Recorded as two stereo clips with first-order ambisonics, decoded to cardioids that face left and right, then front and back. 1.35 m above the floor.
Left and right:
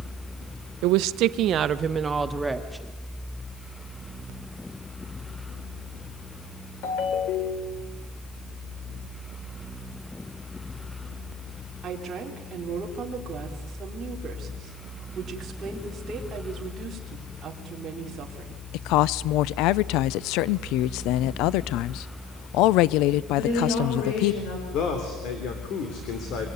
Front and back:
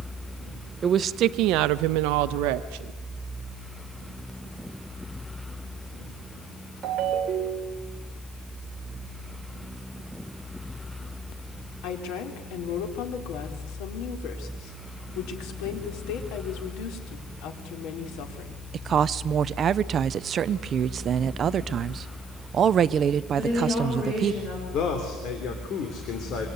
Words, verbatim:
It was sticking out of him in all directions. I drank and wrote upon the glass some new verses, which explained the state I was reduced to after many sufferings. It costs more to advertise at certain periods than at other times, all regulated by the customs of the people. Thus, at Yakutsk inside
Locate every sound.
0.8 s a woman speaking: 110° right, 0.8 m; by 2.9 s straight behind, 1.5 m
6.8 s a ringtone: 120° left, 3 m
11.8 s a woman speaking: 25° right, 4 m
18.7 s a woman speaking: 120° left, 0.6 m
23.4 s a woman speaking: 70° left, 7 m
24.7 s a man speaking: 45° left, 3.5 m